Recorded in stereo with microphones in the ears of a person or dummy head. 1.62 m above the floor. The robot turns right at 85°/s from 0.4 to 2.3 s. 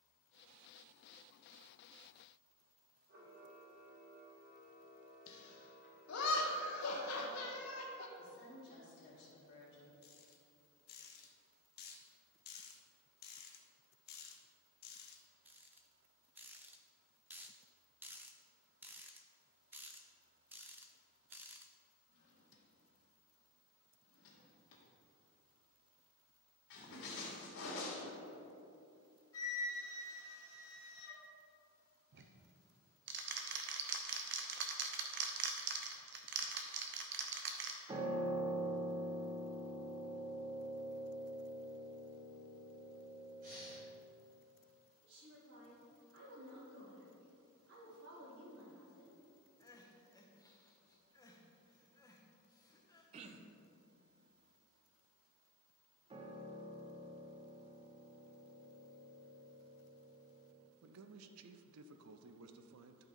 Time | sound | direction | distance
3.1 | a camera shutter | 55° right (ahead or behind) | 3.5 m
5.3 | laughter | 80° left | 1.5 m
8.2 | a woman speaking | 55° left (ahead or behind) | 3 m
10.0 | a rattle | 45° left (ahead or behind) | 1.0 m
15.4 | a rattle | 15° right (ahead or behind) | 0.5 m
22.1 | a drawer | 65° left (ahead or behind) | 1.9 m
26.7 | a splash | 60° left (ahead or behind) | 2 m
29.3 | a flute | 65° left (ahead or behind) | 2 m
32.1 | ticking | 65° right (ahead or behind) | 0.7 m
37.9 | a piano | 30° right (ahead or behind) | 0.9 m
43.4 | breathing | 45° right (ahead or behind) | 3 m
45.0 | a woman speaking | 55° right (ahead or behind) | 3 m
49.6 | crying | 15° left (ahead or behind) | 1.0 m
53.1 | throat clearing | 30° right (ahead or behind) | 0.6 m
56.1 | a piano | 30° right (ahead or behind) | 0.8 m
60.8 | a man speaking | 75° right (ahead or behind) | 0.6 m